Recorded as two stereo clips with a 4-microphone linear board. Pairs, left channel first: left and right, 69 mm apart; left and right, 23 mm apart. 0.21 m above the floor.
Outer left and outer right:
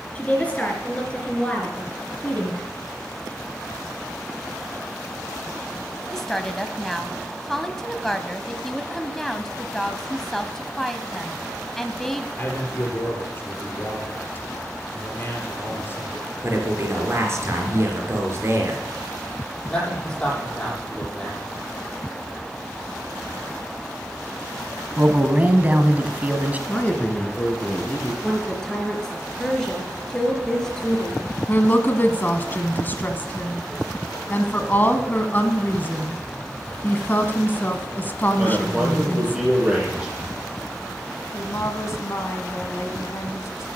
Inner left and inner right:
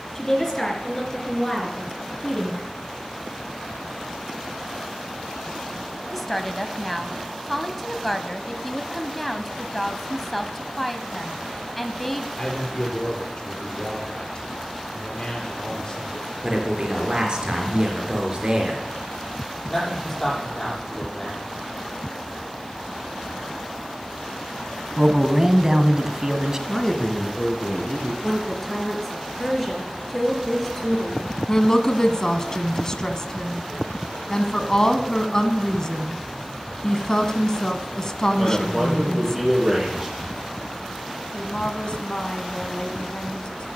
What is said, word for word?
She gave a start and looked at him wildly, reading it. He started up now, calling to the gardener that he would come down to the dogs himself to quiet them, and bade Ivan Fyodorowitch will be well, and the man always said, but it will be the last time he ever goes there. Nothing can stop him now, the old man. Vogel ran down into the field and started with an old lady who one of the tyrants of Persia killed his tutor. Her look of exhaustion distressed him, and for all her unreason, he felt himself astonishing. When appointment would be arranged. The marvelous mind their lady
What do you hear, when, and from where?
0.1 s a woman speaking: 20° left (ahead or behind), 3 m
6.1 s a woman speaking: 5° left (ahead or behind), 1.0 m
12.4 s a man speaking: 30° left (ahead or behind), 3.5 m
16.4 s a man speaking: 40° right (ahead or behind), 4 m
19.7 s a man speaking: 20° left (ahead or behind), 8 m
25.0 s a man speaking: 25° right (ahead or behind), 1.3 m
26.7 s a man speaking: 20° left (ahead or behind), 3 m
28.2 s a woman speaking: 10° left (ahead or behind), 4 m
31.5 s a woman speaking: 25° left (ahead or behind), 1.3 m
38.4 s a man speaking: 10° right (ahead or behind), 5 m
41.3 s a woman speaking: 45° left (ahead or behind), 1.5 m